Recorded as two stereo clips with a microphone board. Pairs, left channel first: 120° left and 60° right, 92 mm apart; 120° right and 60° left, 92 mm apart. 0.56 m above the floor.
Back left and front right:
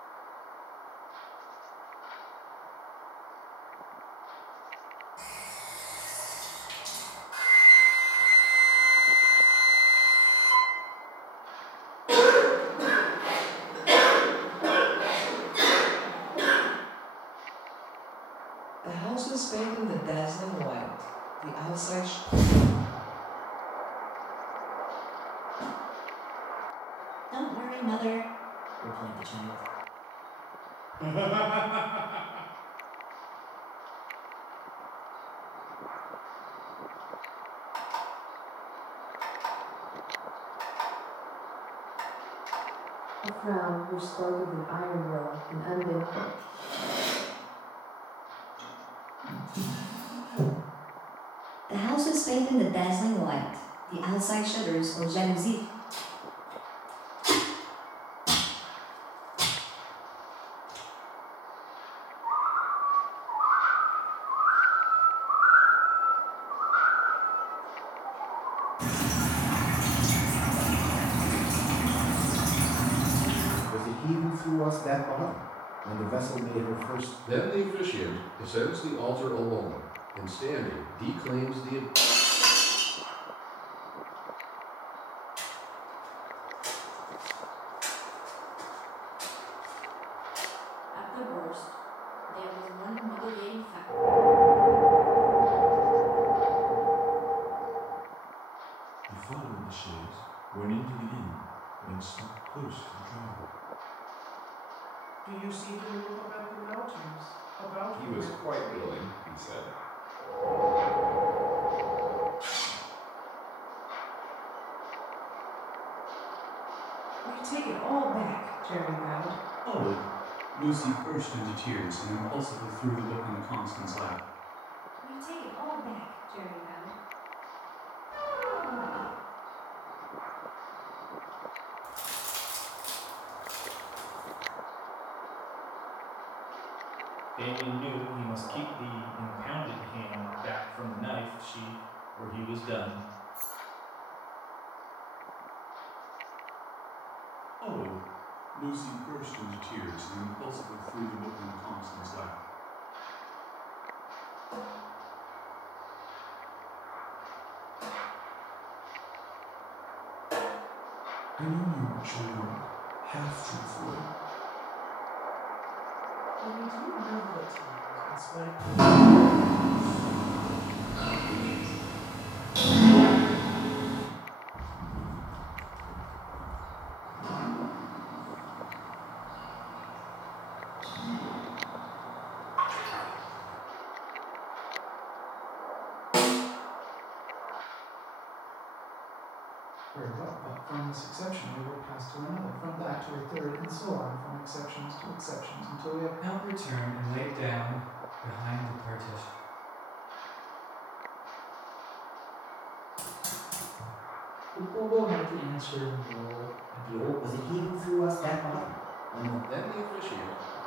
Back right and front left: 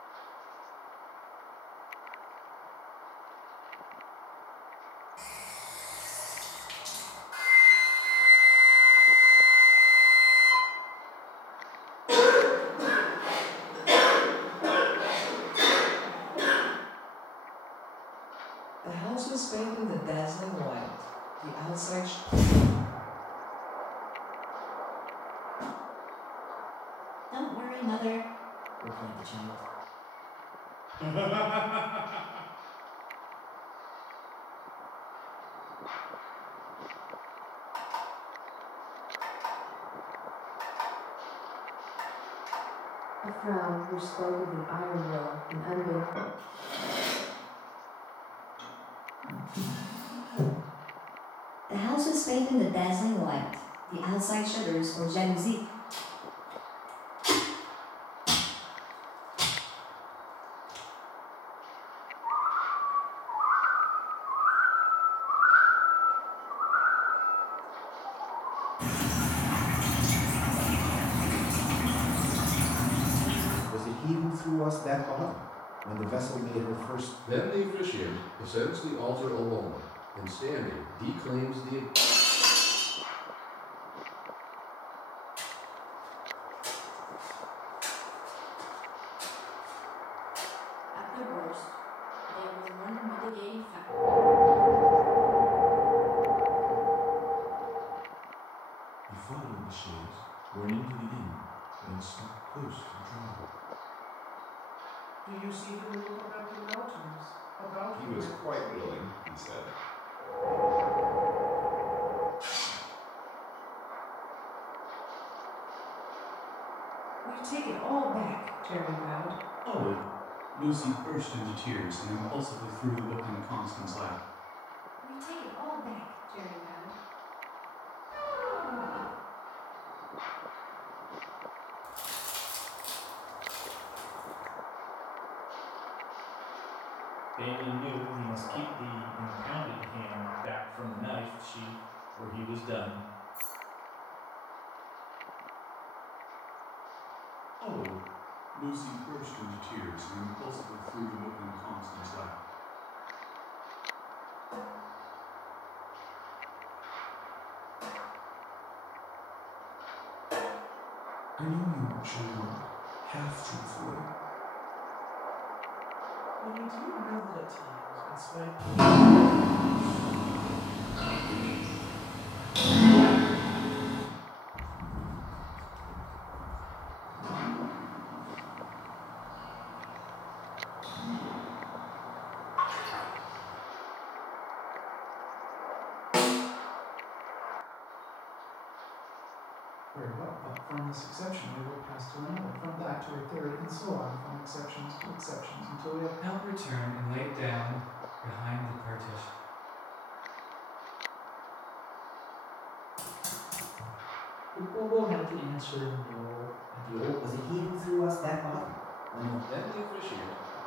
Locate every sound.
5.2 s a running tap: 155° left, 0.8 m
7.3 s a flute: 105° left, 0.9 m
12.1 s a cough: 5° left, 0.8 m
18.8 s a woman speaking: 160° right, 0.8 m
22.3 s a thud: 30° right, 1.2 m
25.6 s a snare drum: 115° left, 1.1 m
27.3 s a man speaking: 165° right, 1.4 m
30.9 s laughter: 15° right, 1.4 m
37.7 s an alarm clock: 95° left, 1.1 m
43.2 s a woman speaking: 20° right, 1.3 m
46.1 s a drawer: 50° right, 1.4 m
51.7 s a woman speaking: 155° right, 1.4 m
55.9 s tape being pulled: 40° right, 1.5 m
62.2 s a bird: 65° right, 1.7 m
68.8 s dripping: 125° left, 1.3 m
73.7 s a man speaking: 140° left, 0.6 m
77.2 s a man speaking: 20° left, 0.9 m
82.0 s breaking glass: 60° left, 0.7 m
85.4 s breathing: 15° left, 1.2 m
90.9 s a woman speaking: 5° right, 1.7 m
93.9 s a whoosh: 170° left, 1.5 m
99.1 s a man speaking: 50° left, 1.3 m
105.2 s a woman speaking: 155° right, 0.6 m
108.0 s a man speaking: 45° right, 0.6 m
110.2 s a whoosh: 50° right, 0.5 m
112.4 s a zipper: 90° left, 1.0 m
117.2 s a woman speaking: 105° left, 1.1 m
119.7 s a man speaking: 15° right, 1.8 m
125.0 s a woman speaking: 110° right, 1.0 m
128.1 s a squeak: 5° right, 1.7 m
131.8 s a crack: 105° right, 0.7 m
137.4 s a man speaking: 45° left, 0.8 m
143.3 s keys jangling: 5° left, 1.5 m
147.6 s a man speaking: straight behind, 0.7 m
154.5 s a cupboard door: 85° left, 1.6 m
161.4 s a man speaking: 10° left, 1.5 m
166.4 s a woman speaking: 40° right, 0.9 m
168.6 s dripping: 25° right, 0.6 m
174.5 s footsteps: 155° right, 0.8 m; by 176.9 s 100° left, 1.0 m
177.0 s dripping: 100° left, 0.8 m
182.6 s a splash: 5° right, 1.8 m
186.1 s a snare drum: 140° left, 0.6 m
189.9 s a man speaking: 75° left, 1.4 m
196.2 s a man speaking: 50° right, 1.8 m
203.0 s typing on a keyboard: 65° right, 1.7 m
204.6 s a man speaking: 85° right, 1.0 m
207.2 s a man speaking: 85° left, 0.9 m
209.5 s a man speaking: 170° right, 0.7 m